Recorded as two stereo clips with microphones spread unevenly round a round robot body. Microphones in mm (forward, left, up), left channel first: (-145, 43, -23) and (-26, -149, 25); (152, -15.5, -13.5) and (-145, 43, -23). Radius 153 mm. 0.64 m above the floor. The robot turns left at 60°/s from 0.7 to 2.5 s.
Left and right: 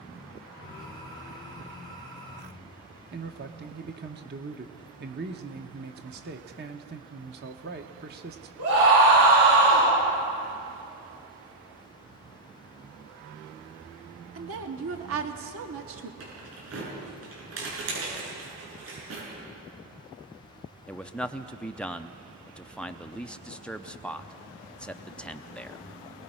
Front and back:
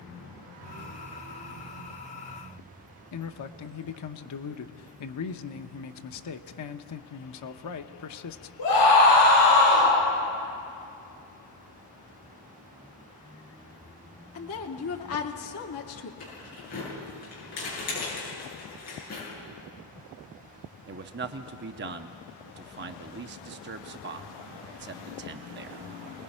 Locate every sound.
3.1 s a man speaking: 5° right, 0.8 m
8.6 s a scream: 35° right, 7.5 m
14.3 s a woman speaking: 40° right, 1.1 m
16.2 s keys jangling: 75° right, 7.5 m
20.9 s a man speaking: 175° right, 0.7 m